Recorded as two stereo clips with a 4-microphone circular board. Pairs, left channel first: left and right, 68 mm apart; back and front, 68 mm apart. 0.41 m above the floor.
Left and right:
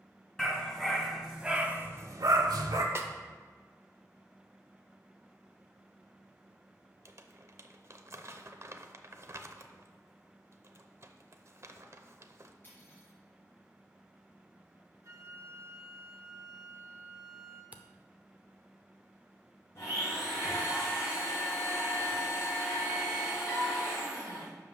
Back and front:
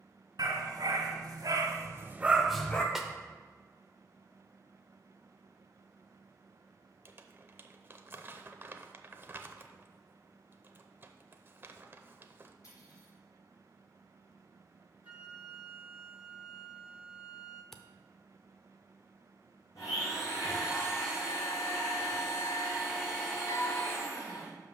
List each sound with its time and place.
0.4 s a dog barking: 5° left, 1.9 m; by 2.9 s 110° right, 1.0 m
3.0 s a snare drum: 85° right, 0.8 m
7.0 s crumpling: 50° right, 0.6 m
12.6 s cutlery clinking: 150° left, 4 m
15.0 s a flute: 70° right, 1.5 m
17.7 s a camera shutter: 105° right, 0.6 m
19.8 s a blender: 140° left, 4 m
23.5 s a piano: 150° left, 1.7 m